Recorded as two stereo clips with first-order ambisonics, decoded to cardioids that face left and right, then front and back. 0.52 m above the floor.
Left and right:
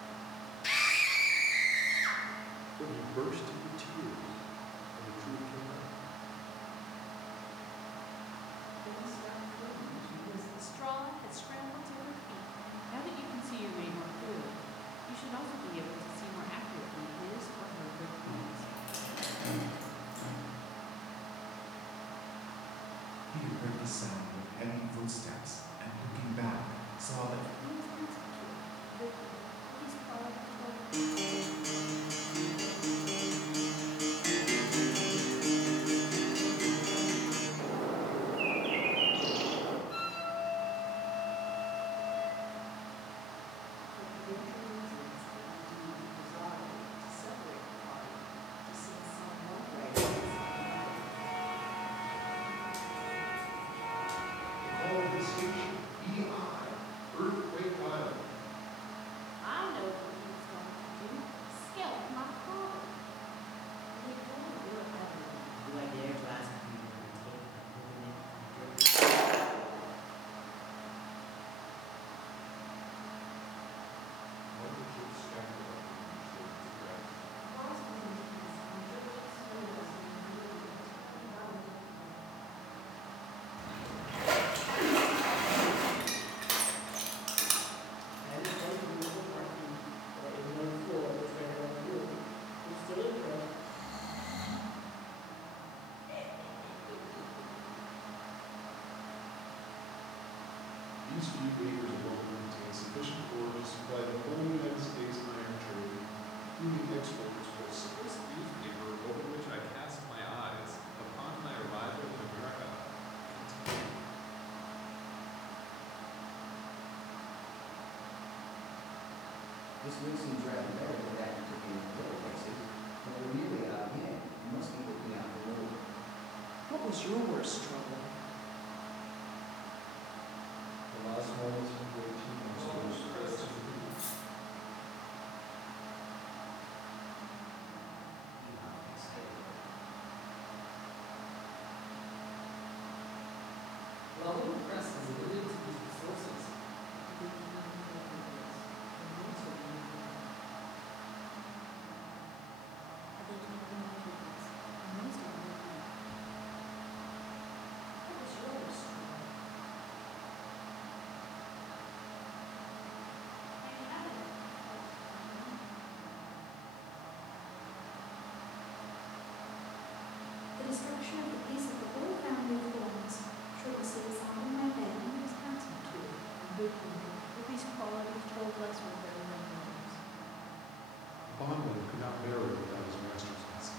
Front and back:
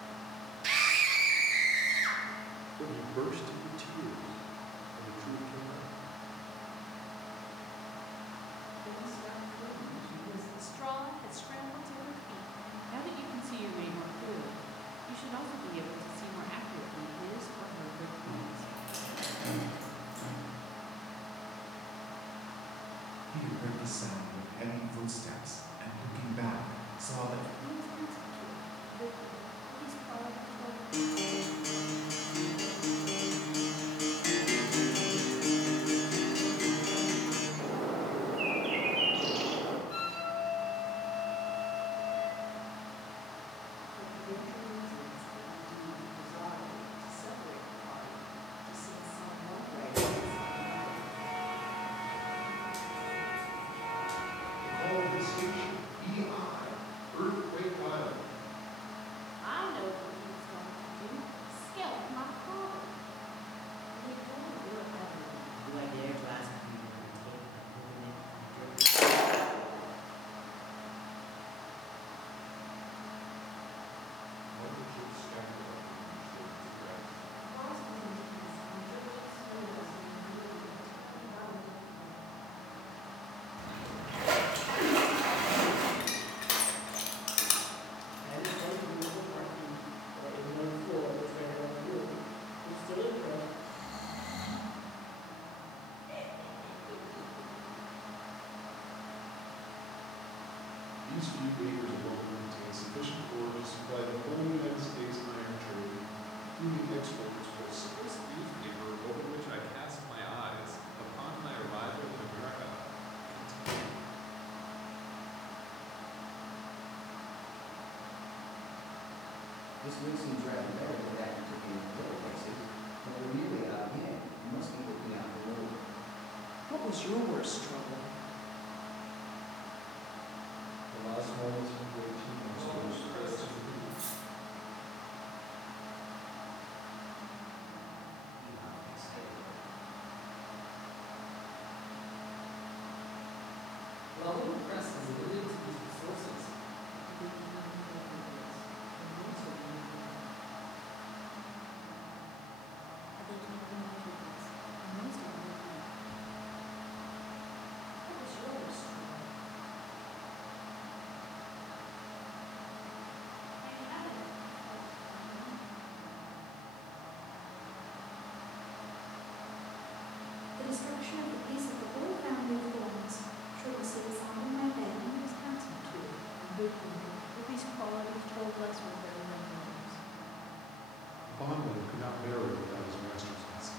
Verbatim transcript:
When he burst into tears and the truth came out. It was not good because the straw had scrambled to her feet. Now that you can see your way more clearly, you should also be able to see more accurately his or her good plans. He heard the sound of heavy footsteps, and looking back, saw that he was protected. His These few acres alone contain sufficient ore to supply the whole United States iron trade, including exports for this newspaper over which I cast my eyes upon my arrival in America. This wood seems rather better than that you took in other places, but we're nearly out again. You must be looking out the road. What was your worst trouble? The last moments of eighteen months to stress. While the press has alluded to these resources, the destruction of the peace of the whole family of thorns, surely see the sound of my bed and his handsome too, and good woman, with these qualities told us with very many names. The bondman could not bear it without his master's consent.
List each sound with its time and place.
0.6 s a scream: 150° left, 0.8 m; by 2.2 s 145° right, 2.5 m
2.8 s a man speaking: 145° right, 1.0 m
8.8 s a woman speaking: 75° right, 2 m
10.6 s a woman speaking: 60° left, 0.9 m
12.9 s a woman speaking: 155° left, 0.7 m
18.3 s dripping: 95° left, 3 m
23.3 s a man speaking: 125° right, 1.6 m
27.6 s a woman speaking: 120° left, 0.9 m
30.9 s a guitar: 15° right, 1.1 m
37.6 s a bird: 120° right, 1.3 m
39.9 s a flute: 15° left, 1.6 m
44.0 s a woman speaking: 60° right, 1.1 m
49.9 s an alarm: 110° right, 2.5 m
54.6 s a man speaking: 5° right, 2.5 m
59.4 s a woman speaking: 120° right, 1.0 m
63.9 s a woman speaking: 65° right, 2 m
65.5 s a man speaking: 170° left, 1.4 m
68.8 s breaking glass: 55° right, 0.9 m
74.5 s a man speaking: straight behind, 1.4 m
77.3 s a woman speaking: 10° left, 2.5 m
83.6 s a splash: 140° right, 2.0 m
86.0 s crushing: 25° right, 1.3 m
88.2 s a man speaking: 35° left, 1.7 m
93.6 s snoring: 45° left, 0.9 m
96.1 s laughter: 85° left, 2.5 m
101.1 s a man speaking: 130° right, 1.8 m
108.0 s a man speaking: 170° left, 1.0 m
113.7 s a gunshot: 45° left, 1.7 m
119.8 s a man speaking: 35° left, 3.5 m
126.7 s a woman speaking: 65° right, 0.7 m
130.9 s a man speaking: 65° right, 3.5 m
132.5 s a man speaking: 155° left, 1.8 m
133.9 s cutlery clinking: 130° left, 1.9 m
138.4 s a man speaking: 115° left, 3 m
144.2 s a man speaking: 15° right, 1.9 m
147.1 s a woman speaking: 165° right, 1.0 m
153.2 s a woman speaking: 65° right, 0.8 m
155.9 s a child speaking: 50° left, 1.8 m
158.1 s a woman speaking: 125° left, 3 m
163.6 s a woman speaking: 70° left, 3.5 m
170.6 s a woman speaking: 135° left, 1.7 m
175.0 s a woman speaking: 15° right, 0.8 m
181.3 s a man speaking: 80° left, 1.2 m